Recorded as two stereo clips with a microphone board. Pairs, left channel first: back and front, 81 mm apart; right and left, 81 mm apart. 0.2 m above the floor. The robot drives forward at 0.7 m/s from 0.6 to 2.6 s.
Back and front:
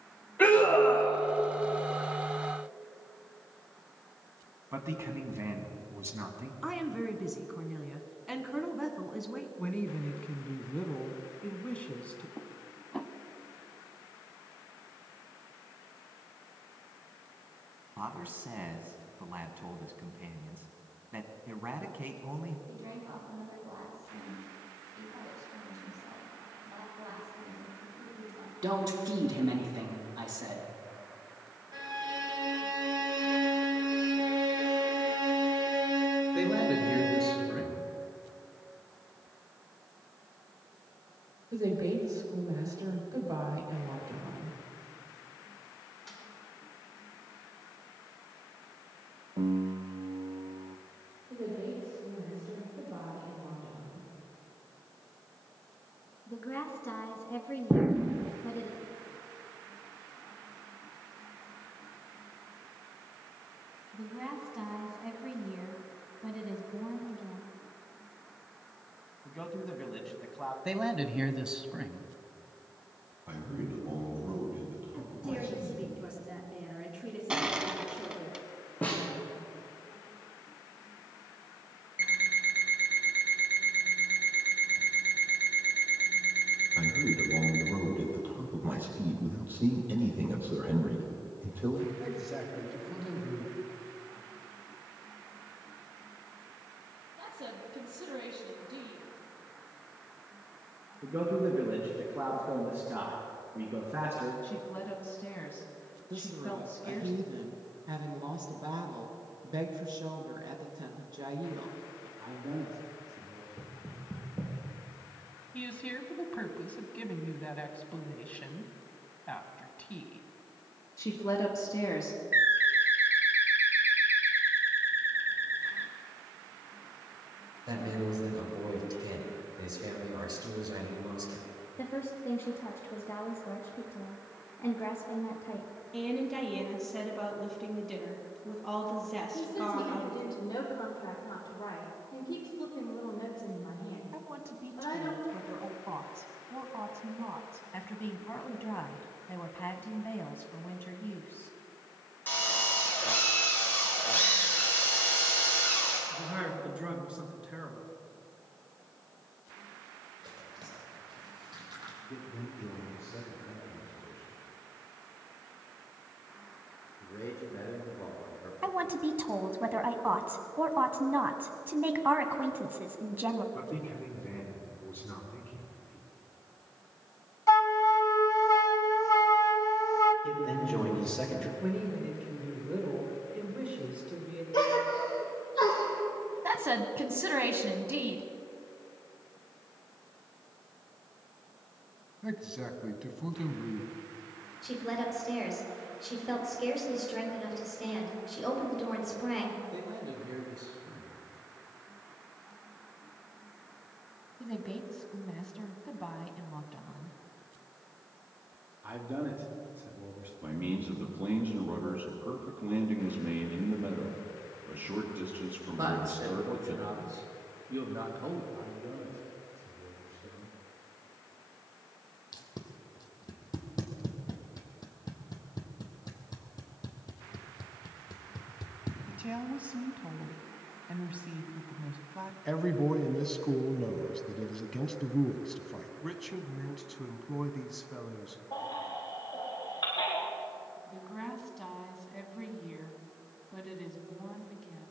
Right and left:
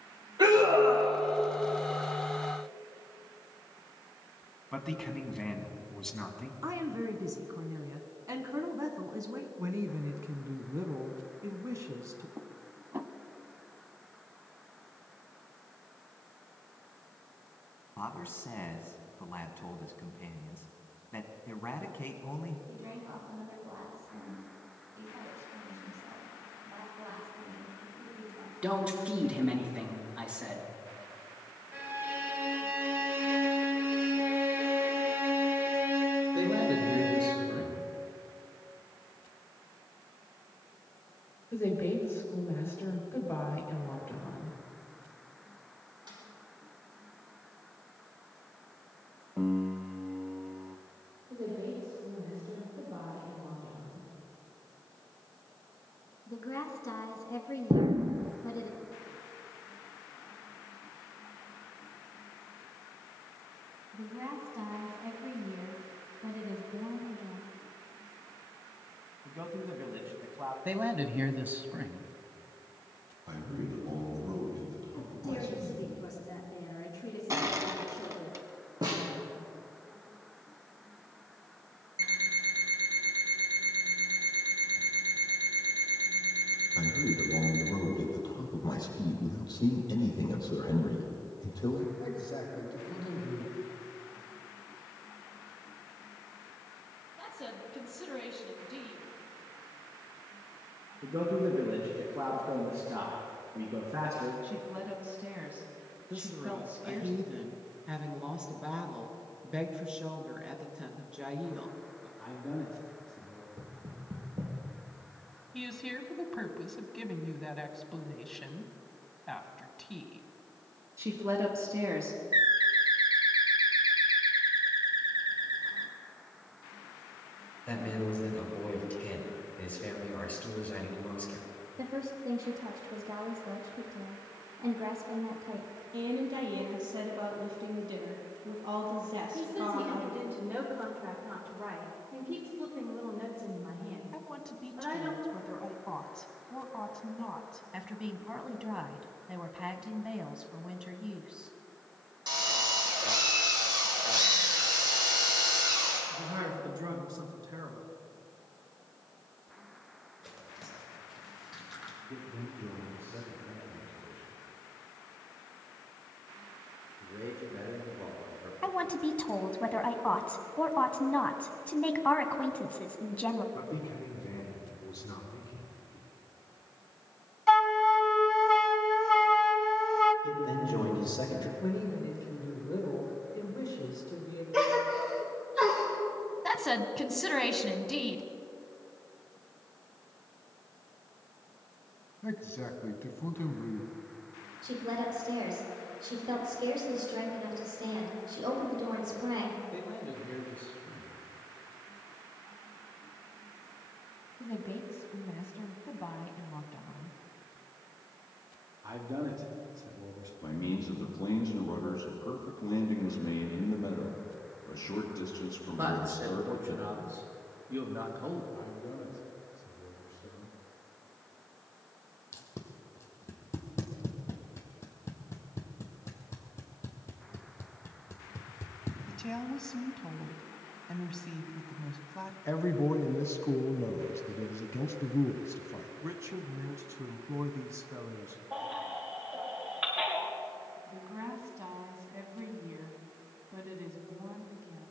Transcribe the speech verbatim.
But the cunning Van was nothing. I am very busy, Cornelia, and Colonel Bethel is wait- When even it can do little, it wishes to... Father says, the lad told his companions, that Eradicate only... He drank off another glass, and he had it strange himself. That glass had been completely dry. Don't feed him anything, I said. They landed here this spring. As a Bates schoolmaster, goodbye and walk John. As a Bates schoolmaster, goodbye and walk John. The grass dies every year, but it... The grass dies every year, but it is born again. We go through the village, the cloud... They landed here this spring. I hurried along the road in the top of my speed. Dare you speak to us in that manner and treat us as if we were children? I hurried along the road at the top of my speed without seeing anything of Sir Henry, until... Exactly, it was a rude... That's a consideration indeed. We go through the village, the clouds go in the sky. We go faster. She fled upstairs. This she felt scared. A heathen, having lost the battle, begged for shelter at the tent of Jael. I've done it, said Wilfred. He is here for the purpose of giving you that explanation after tea. She fled upstairs. That man was then a boy of ten, and his family are still residing in Moscow. The first thing she touched was Dolly's large pigtail, and grasping that tight. Anne and Diana set about lifting the dinner, with all the zest he says he entered into no contract not to write, and keeps slipping little notes into my hand. I want to be but told whether I ought or ought not. After being partly dried, they were packed in bales for winter use. The desire for the drug was something terrible. Dick then joined the second hunting expedition. The rage of Madame Duval and her... I want to be told whether I ought or ought not to make our acquaintances in general. But the cunning Van was not thinking. It then joined the second trip. When even it can do little, it wishes to be able to... That's a consideration indeed. Exactly, to Fontainebleau. She fled upstairs. She felt scarcely strength enough to stand. She opened the door and sprang. They landed here this spring. With a Bates schoolmaster, goodbye, and walked on. I've done it, said Wolverstone. By means of the planes and rudders, a perfect landing was made in the meadow, a short distance from where the start of the Fortunatus, you have not told. I've done it, said Wolverstone. The tale was soon told, and received with the most flat... Every boy in this school knows that it is against the rules to fight. Richard meant to employ these fellows. The grass dies every year, but it is born again.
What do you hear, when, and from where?
0.4 s a scream: 115° left, 4 m; by 1.2 s 120° left, 4.5 m
4.7 s a man speaking: 10° right, 1.7 m
6.6 s a woman speaking: 85° left, 1.5 m
9.6 s a man speaking: 115° left, 1.4 m
12.4 s dishes clattering: 105° left, 0.8 m
18.0 s a man speaking: 50° right, 1.4 m
22.7 s a woman speaking: 40° left, 7 m
28.6 s a man speaking: 15° left, 3 m
31.7 s a violin: 30° left, 1.4 m
36.4 s a man speaking: 100° left, 4 m
41.5 s a woman speaking: 35° right, 4.5 m
46.1 s a snare drum: 95° left, 5 m
49.4 s a piano: 5° left, 0.9 m
51.3 s a woman speaking: 55° left, 6.5 m
56.3 s a woman speaking: 125° right, 2.5 m
57.7 s an explosion: 75° left, 0.6 m
63.9 s a woman speaking: 75° left, 1.5 m
69.2 s a man speaking: 105° left, 1.6 m
70.7 s a man speaking: 70° left, 1.0 m
73.3 s a man speaking: 60° left, 7 m
74.9 s a woman speaking: 75° right, 3 m
77.3 s crushing: 75° left, 1.2 m
78.8 s a snare drum: 110° left, 5.5 m
82.0 s an alarm clock: 65° left, 2.5 m
86.8 s a man speaking: 65° right, 6 m
92.0 s a man speaking: 85° right, 7 m
97.2 s a woman speaking: 5° right, 4.5 m
101.0 s a man speaking: 55° left, 2.5 m
104.4 s a woman speaking: 140° left, 1.7 m
106.1 s a woman speaking: 15° left, 2.5 m
112.2 s a man speaking: 15° right, 3 m
113.6 s knocking: 100° left, 3.5 m
115.5 s a woman speaking: 170° right, 1.3 m
121.0 s a woman speaking: 140° left, 3.5 m
122.3 s a bird: 60° left, 0.9 m
127.7 s a man speaking: 20° right, 4.5 m
131.8 s a woman speaking: 125° left, 3.5 m
135.9 s a woman speaking: 95° left, 4 m
139.3 s a woman speaking: 155° left, 6.5 m
144.1 s a woman speaking: 15° right, 1.5 m
147.7 s a woman speaking: 155° left, 1.3 m
152.3 s a drill: 115° left, 3.5 m
156.1 s a man speaking: 75° left, 2.5 m
160.2 s tearing paper: 5° left, 6.5 m
162.1 s a man speaking: 140° left, 3 m
167.0 s a man speaking: 135° left, 3 m
168.6 s a woman speaking: 35° right, 1.1 m
173.5 s a man speaking: 120° right, 5 m
177.5 s a flute: 170° right, 0.8 m
180.2 s a man speaking: 100° right, 5 m
181.6 s a man speaking: 70° right, 3.5 m
184.5 s a gasp: 165° left, 6.5 m
186.4 s a woman speaking: 10° right, 1.3 m
192.2 s a man speaking: 75° right, 1.4 m
194.6 s a woman speaking: 90° left, 5 m
199.7 s a man speaking: 25° right, 5 m
204.4 s a woman speaking: 105° right, 1.4 m
208.8 s a man speaking: 60° left, 3 m
210.4 s a man speaking: 65° right, 3.5 m
215.8 s a man speaking: 40° left, 3 m
218.5 s a man speaking: 45° right, 4 m
222.3 s tape being pulled: 145° right, 1.6 m
229.1 s a woman speaking: 25° right, 1.0 m
232.4 s a man speaking: 100° right, 1.1 m
236.0 s a man speaking: 90° left, 1.2 m
238.5 s a baby crying: 165° left, 6.5 m
240.9 s a woman speaking: 95° left, 2.0 m